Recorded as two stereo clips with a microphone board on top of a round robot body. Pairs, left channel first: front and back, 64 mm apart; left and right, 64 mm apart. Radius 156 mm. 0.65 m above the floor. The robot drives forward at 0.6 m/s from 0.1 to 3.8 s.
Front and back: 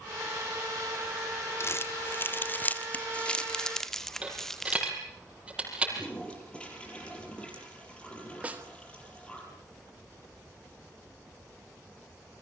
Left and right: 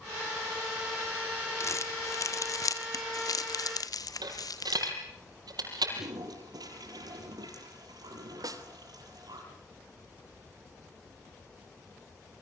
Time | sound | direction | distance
1.6 | crumpling | 45° left | 2.5 m
4.2 | a dropped coin | 105° right | 6.5 m
5.9 | a toilet flushing | 75° right | 5.5 m
8.4 | a snare drum | 110° right | 3.5 m